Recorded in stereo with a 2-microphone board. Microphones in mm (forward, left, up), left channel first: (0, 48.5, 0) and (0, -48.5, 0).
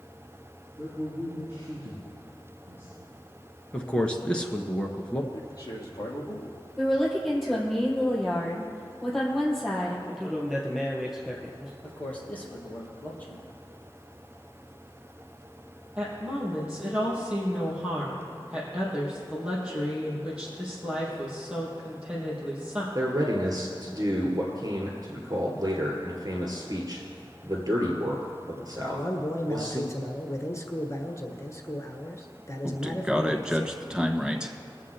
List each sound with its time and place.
0.8 s a man speaking: 25° right (ahead or behind), 4 m
3.7 s a man speaking: 10° left (ahead or behind), 1.4 m
5.3 s a man speaking: 40° left (ahead or behind), 2.5 m
6.8 s a woman speaking: centre (ahead or behind), 3.5 m
10.1 s a man speaking: 5° right (ahead or behind), 1.9 m
11.8 s a man speaking: 15° left (ahead or behind), 3.5 m
16.0 s a woman speaking: 10° right (ahead or behind), 3.5 m
22.9 s a man speaking: 40° right (ahead or behind), 2 m
28.8 s a man speaking: 30° left (ahead or behind), 1.5 m
32.6 s a man speaking: 10° right (ahead or behind), 1.2 m